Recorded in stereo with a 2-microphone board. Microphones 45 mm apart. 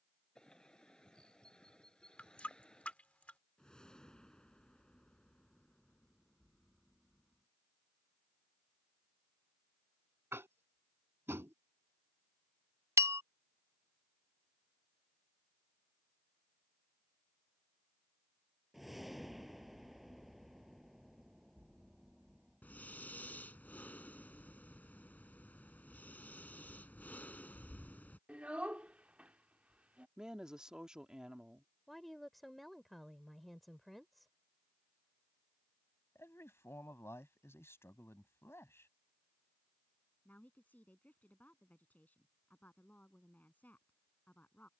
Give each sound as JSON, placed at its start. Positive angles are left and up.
{"t": 0.3, "sound": "a bird", "side_deg": 20}
{"t": 2.2, "sound": "a running tap", "side_deg": 30}
{"t": 3.6, "sound": "a whoosh", "side_deg": 20}
{"t": 10.3, "sound": "tapping", "side_deg": -65}
{"t": 13.0, "sound": "a bell", "side_deg": -85}
{"t": 18.7, "sound": "a whoosh", "side_deg": -5}
{"t": 22.6, "sound": "breathing", "side_deg": 40}
{"t": 28.3, "sound": "a child speaking", "side_deg": -25}
{"t": 30.2, "sound": "a woman speaking", "side_deg": -15}
{"t": 31.9, "sound": "a woman speaking", "side_deg": 0}
{"t": 36.1, "sound": "a man speaking", "side_deg": 65}
{"t": 40.2, "sound": "a woman speaking", "side_deg": 35}